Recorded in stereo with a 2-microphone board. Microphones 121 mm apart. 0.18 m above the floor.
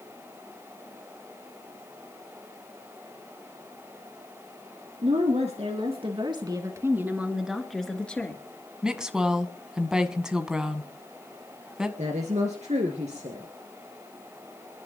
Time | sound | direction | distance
5.0 | a woman speaking | 60° right (ahead or behind) | 3 m
8.8 | a woman speaking | 5° right (ahead or behind) | 1.4 m
12.0 | a woman speaking | 65° right (ahead or behind) | 2.5 m